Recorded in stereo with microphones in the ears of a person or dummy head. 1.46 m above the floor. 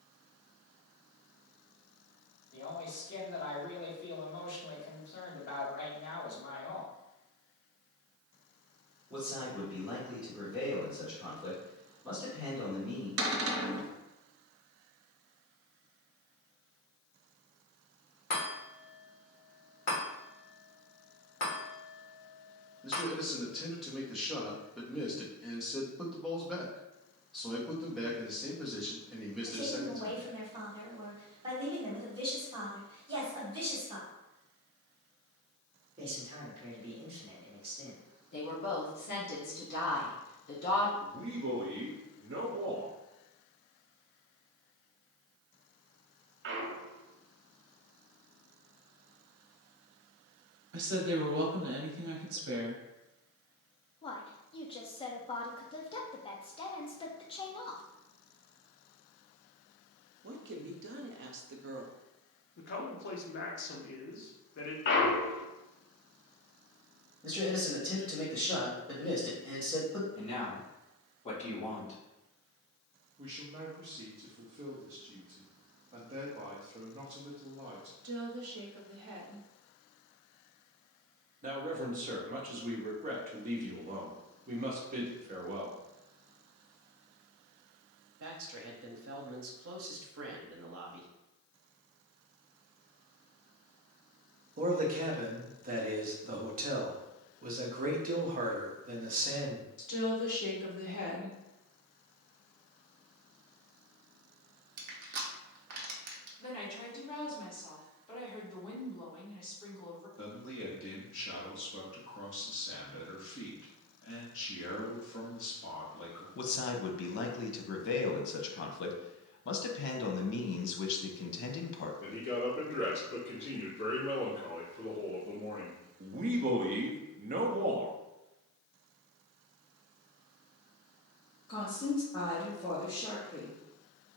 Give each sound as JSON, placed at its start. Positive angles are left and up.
{"t": 2.5, "sound": "a man speaking", "side_deg": 40, "distance_m": 1.7}
{"t": 9.1, "sound": "a man speaking", "side_deg": -10, "distance_m": 1.4}
{"t": 13.2, "sound": "a cupboard door", "side_deg": -65, "distance_m": 0.8}
{"t": 18.3, "sound": "a chime", "side_deg": 50, "distance_m": 1.7}
{"t": 22.8, "sound": "a man speaking", "side_deg": -5, "distance_m": 0.8}
{"t": 29.4, "sound": "a woman speaking", "side_deg": -25, "distance_m": 1.6}
{"t": 36.0, "sound": "a man speaking", "side_deg": -35, "distance_m": 1.3}
{"t": 38.3, "sound": "a woman speaking", "side_deg": 45, "distance_m": 1.0}
{"t": 41.0, "sound": "a man speaking", "side_deg": -65, "distance_m": 0.7}
{"t": 46.4, "sound": "a clunk", "side_deg": -55, "distance_m": 0.5}
{"t": 50.7, "sound": "a woman speaking", "side_deg": -65, "distance_m": 0.8}
{"t": 54.0, "sound": "a woman speaking", "side_deg": 20, "distance_m": 0.6}
{"t": 60.2, "sound": "a woman speaking", "side_deg": -65, "distance_m": 0.6}
{"t": 62.6, "sound": "a man speaking", "side_deg": 55, "distance_m": 0.8}
{"t": 64.8, "sound": "a clunk", "side_deg": 50, "distance_m": 0.5}
{"t": 67.2, "sound": "a man speaking", "side_deg": 0, "distance_m": 1.6}
{"t": 70.2, "sound": "a man speaking", "side_deg": 25, "distance_m": 1.3}
{"t": 73.2, "sound": "a man speaking", "side_deg": -35, "distance_m": 0.7}
{"t": 78.0, "sound": "a woman speaking", "side_deg": -75, "distance_m": 0.7}
{"t": 81.4, "sound": "a man speaking", "side_deg": -45, "distance_m": 0.9}
{"t": 88.2, "sound": "a man speaking", "side_deg": -80, "distance_m": 0.8}
{"t": 94.6, "sound": "a man speaking", "side_deg": -50, "distance_m": 0.7}
{"t": 99.8, "sound": "a woman speaking", "side_deg": 55, "distance_m": 1.5}
{"t": 104.8, "sound": "crushing", "side_deg": -55, "distance_m": 0.7}
{"t": 106.4, "sound": "a woman speaking", "side_deg": 20, "distance_m": 1.7}
{"t": 110.2, "sound": "a man speaking", "side_deg": 60, "distance_m": 1.9}
{"t": 116.3, "sound": "a man speaking", "side_deg": 65, "distance_m": 0.7}
{"t": 122.0, "sound": "a man speaking", "side_deg": 50, "distance_m": 1.7}
{"t": 126.0, "sound": "a man speaking", "side_deg": -45, "distance_m": 0.5}
{"t": 131.5, "sound": "a woman speaking", "side_deg": 15, "distance_m": 0.9}